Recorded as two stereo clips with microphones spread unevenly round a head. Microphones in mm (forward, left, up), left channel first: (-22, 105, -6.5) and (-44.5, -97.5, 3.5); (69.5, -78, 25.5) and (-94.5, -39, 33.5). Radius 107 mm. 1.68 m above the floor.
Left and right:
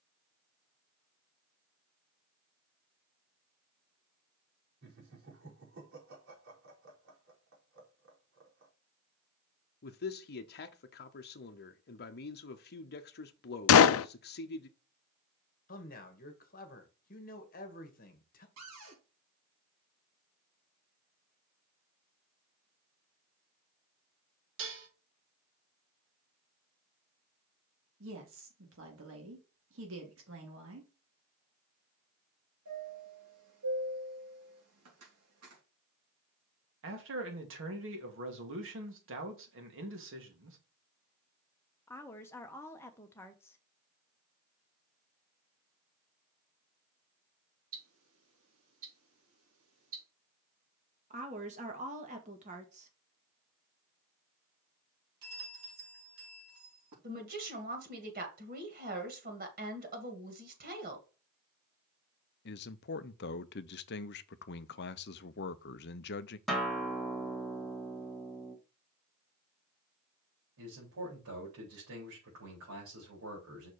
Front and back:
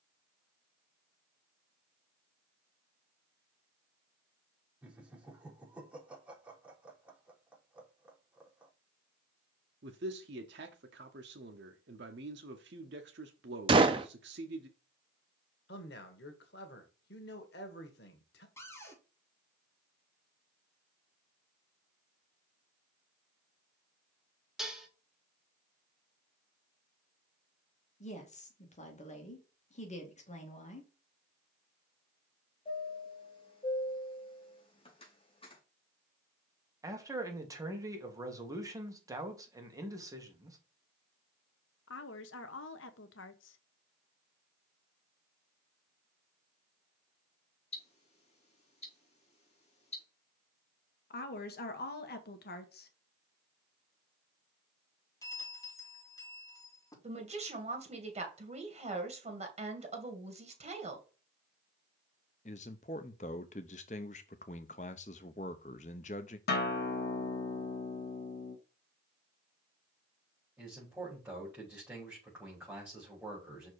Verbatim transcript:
With this, he attacked the copper cylinder, and by means of a few dexterous blows, succeeded. Come now, you're clever. You know everything. T- Yes, replied the lady. He did explain why. After an eternity of resolutions, doubts, and indecisions, ours are all apple tarts. Ours are all apple tarts. The magician wants me to get three hairs from the end of a woozie's tail. It is important, though, to distinguish between classes of workers in judging. It is important, though, to distinguish between classes of workers.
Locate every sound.
4.8 s laughter: 110° right, 4 m
9.8 s a man speaking: 125° left, 0.8 m
13.7 s a gunshot: 100° left, 0.5 m
15.7 s a man speaking: 30° left, 1.4 m
18.6 s a cupboard door: 90° right, 3 m
24.6 s dishes clattering: 105° right, 1.6 m
28.0 s a woman speaking: 60° right, 2.5 m
32.6 s a chime: 70° right, 3.5 m
36.8 s a man speaking: 120° right, 2.5 m
41.9 s a woman speaking: 5° left, 1.0 m
47.7 s ticking: 65° right, 3 m
51.1 s a woman speaking: 40° right, 1.7 m
55.2 s a bell: 85° right, 4.5 m
57.0 s a woman speaking: 140° right, 2.5 m
62.5 s a man speaking: 45° left, 0.5 m
66.5 s a guitar: 10° right, 1.6 m
70.6 s a man speaking: 115° right, 4 m